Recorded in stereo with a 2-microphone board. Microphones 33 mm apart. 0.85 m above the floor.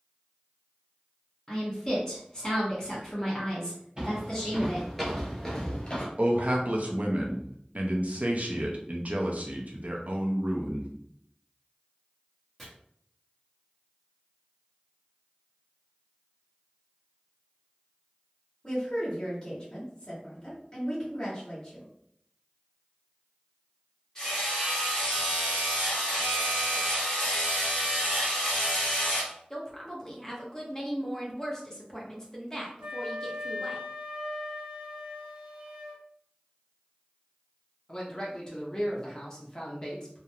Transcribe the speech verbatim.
I am fit, sound except for my eyes. That's the shame of it. O hapless women, and insatiate in jealousy to their own ruin. We have heard of your engagement, said Martha, and we congratulate you. You'll probably have a good many more and worse disappointments than that before you get through life. I went directly to the rear of the house and found Bates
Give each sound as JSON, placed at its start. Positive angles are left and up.
{"t": 1.5, "sound": "a woman speaking", "side_deg": 20, "distance_m": 1.1}
{"t": 4.0, "sound": "footsteps", "side_deg": -25, "distance_m": 1.2}
{"t": 6.2, "sound": "a man speaking", "side_deg": -55, "distance_m": 0.5}
{"t": 12.6, "sound": "chopping", "side_deg": 5, "distance_m": 0.9}
{"t": 18.6, "sound": "a woman speaking", "side_deg": 20, "distance_m": 1.4}
{"t": 24.1, "sound": "hammering", "side_deg": 20, "distance_m": 1.2}
{"t": 29.5, "sound": "a woman speaking", "side_deg": 20, "distance_m": 0.7}
{"t": 32.8, "sound": "a flute", "side_deg": -50, "distance_m": 1.0}
{"t": 37.9, "sound": "a man speaking", "side_deg": 20, "distance_m": 0.7}